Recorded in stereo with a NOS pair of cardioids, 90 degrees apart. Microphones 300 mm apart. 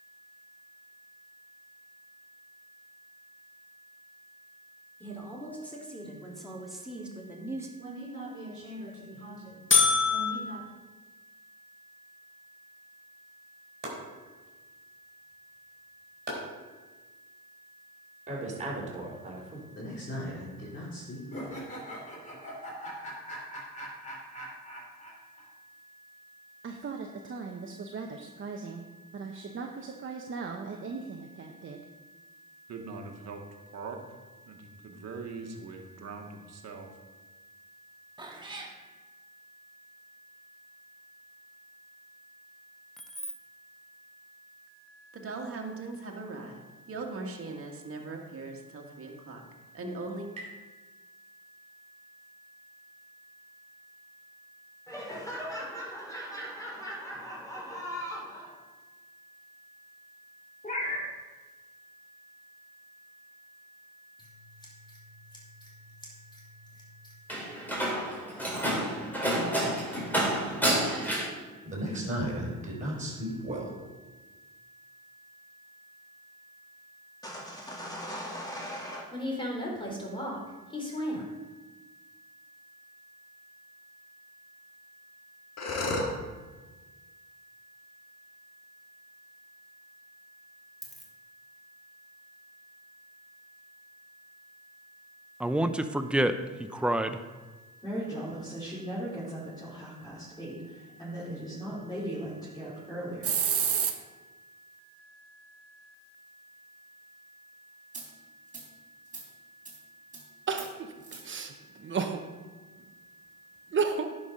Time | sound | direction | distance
5.0 | a woman speaking | 5° left | 3 m
7.8 | a woman speaking | 40° right | 3.5 m
9.7 | a buzzer | 40° left | 2 m
13.8 | chopping | 30° right | 4.5 m
18.3 | a woman speaking | 25° right | 4 m
19.7 | a man speaking | 40° left | 3 m
21.3 | laughter | 25° left | 3.5 m
26.6 | a woman speaking | 40° right | 1.0 m
32.7 | a man speaking | 60° right | 1.7 m
38.2 | a cat meowing | 15° right | 1.6 m
43.0 | keys jangling | straight ahead | 0.8 m
45.1 | a woman speaking | 45° right | 2.0 m
50.4 | tapping | 25° right | 5 m
54.9 | laughter | 10° left | 4.5 m
60.6 | a cat meowing | 25° left | 1.9 m
64.2 | scissors | 15° left | 3 m
67.3 | a door slam | 5° left | 4 m
71.7 | a man speaking | 25° right | 5 m
77.2 | sawing | 10° left | 2.5 m
79.1 | a woman speaking | 15° left | 3.5 m
85.6 | breathing | 60° left | 1.6 m
90.8 | a dropped coin | straight ahead | 2.5 m
95.4 | a man speaking | 5° right | 0.5 m
97.8 | a woman speaking | 15° left | 4 m
103.2 | a hiss | 50° right | 1.1 m
107.9 | a dropped coin | 25° right | 3.5 m
110.5 | crying | 40° right | 1.0 m